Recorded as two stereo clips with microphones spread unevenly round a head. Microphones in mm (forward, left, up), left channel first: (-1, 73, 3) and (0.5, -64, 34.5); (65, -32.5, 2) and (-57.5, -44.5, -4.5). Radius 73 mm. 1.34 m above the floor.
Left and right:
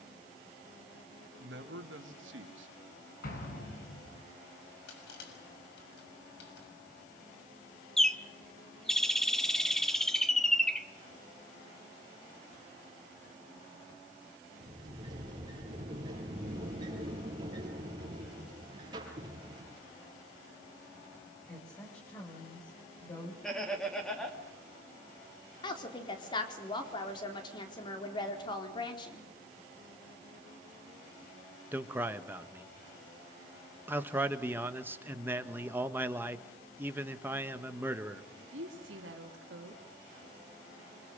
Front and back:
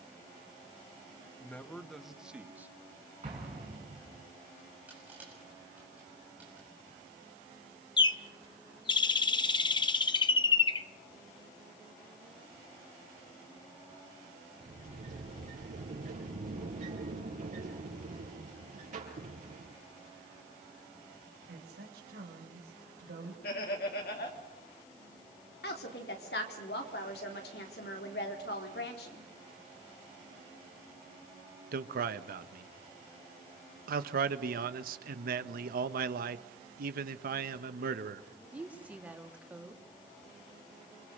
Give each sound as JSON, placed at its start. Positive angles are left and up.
{"t": 1.4, "sound": "a man speaking", "azimuth_deg": -70, "distance_m": 2.5}
{"t": 3.2, "sound": "an explosion", "azimuth_deg": 125, "distance_m": 6.5}
{"t": 4.9, "sound": "crushing", "azimuth_deg": 105, "distance_m": 6.0}
{"t": 8.0, "sound": "a bird", "azimuth_deg": -15, "distance_m": 0.9}
{"t": 14.6, "sound": "a sliding door", "azimuth_deg": -145, "distance_m": 5.0}
{"t": 21.5, "sound": "a woman speaking", "azimuth_deg": 160, "distance_m": 5.0}
{"t": 23.4, "sound": "laughter", "azimuth_deg": 5, "distance_m": 3.0}
{"t": 25.6, "sound": "a woman speaking", "azimuth_deg": 30, "distance_m": 4.0}
{"t": 31.7, "sound": "a man speaking", "azimuth_deg": -165, "distance_m": 1.4}
{"t": 38.5, "sound": "a woman speaking", "azimuth_deg": -95, "distance_m": 2.5}